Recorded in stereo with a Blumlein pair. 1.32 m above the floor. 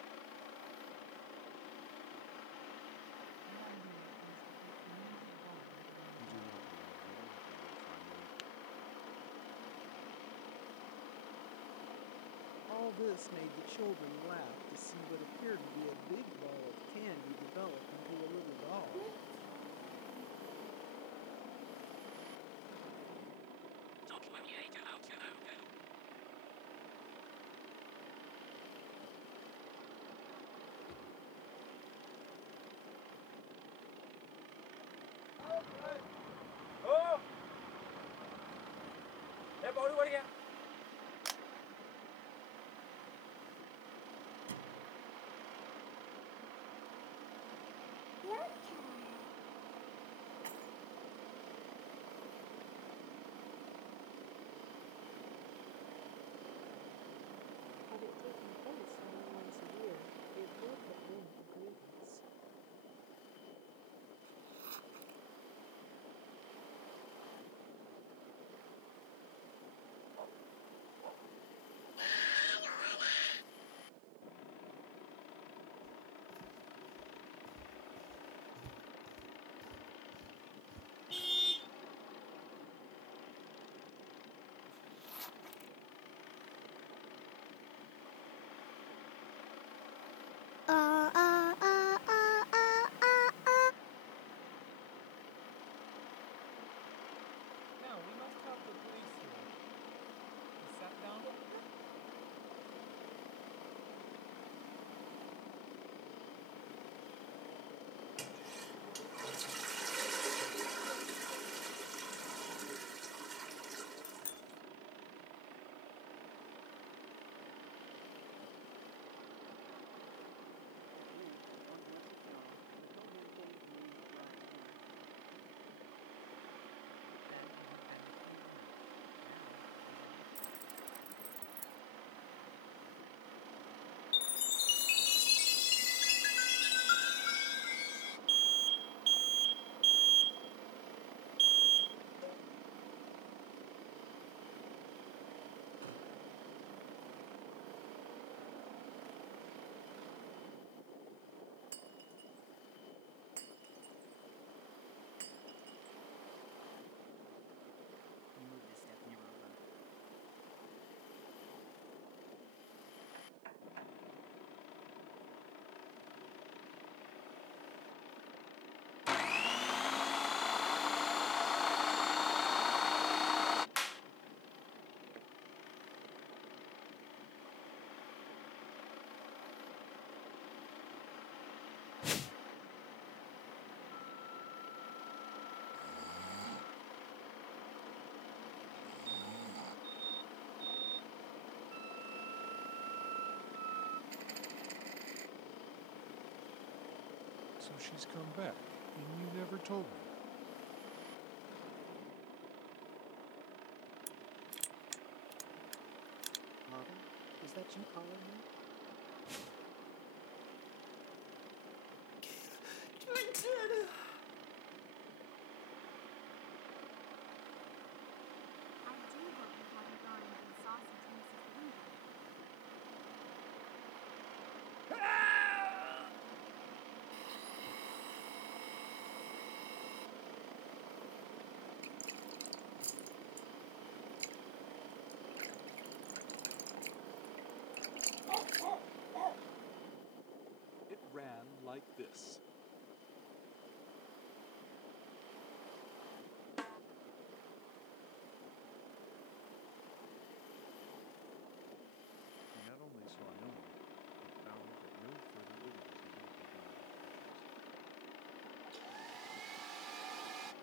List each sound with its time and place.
3.5 s a woman speaking: 55° right
6.2 s a man speaking: 55° left
8.4 s tapping: 20° left
12.7 s a woman speaking: 60° left
18.9 s a child speaking: 20° right
24.1 s whispering: 35° right
30.9 s a drawer: 30° left
35.4 s a shout: 25° left
41.2 s a camera shutter: 15° right
44.5 s a thud: 65° right
48.2 s a child speaking: 5° left
50.4 s keys jangling: 65° right
57.9 s a woman speaking: 50° right
64.2 s a zipper: 60° right
70.2 s a dog barking: 55° right
72.0 s a shout: 65° left
75.8 s footsteps: 35° right
81.1 s a car horn: straight ahead
84.7 s a zipper: 5° left
90.7 s singing: 50° left
97.8 s a man speaking: 40° right
101.5 s a gasp: 65° right
108.2 s a toilet flushing: 15° right
114.0 s a bicycle bell: 65° left
120.9 s a man speaking: 60° right
127.2 s a man speaking: 70° right
130.3 s keys jangling: 20° right
134.1 s a chime: 55° left
138.3 s an alarm: 35° right
142.2 s a cowbell: 45° left
145.8 s a gunshot: 70° right
151.7 s breaking glass: 65° right
158.4 s a man speaking: 35° right
163.1 s knocking: 60° right
169.1 s a blender: 15° left
173.8 s a clap: 5° left
175.2 s a thud: 40° right
182.0 s a whoosh: 25° left
183.9 s a flute: 60° left
185.7 s snoring: 55° right
188.8 s a fire alarm: 55° right
191.7 s a flute: 55° right
194.1 s a dropped coin: 55° right
197.6 s a man speaking: 35° right
204.1 s crushing: 20° right
206.7 s a man speaking: 40° right
209.2 s a whoosh: 5° right
212.2 s a sneeze: 50° left
218.8 s a woman speaking: 50° right
224.9 s a scream: 40° right
227.1 s a blender: 55° right
231.8 s dripping: 65° right
238.3 s a dog barking: 40° right
240.9 s a man speaking: 10° left
246.6 s a snare drum: straight ahead
252.5 s a man speaking: 50° left
258.6 s a hair dryer: 30° right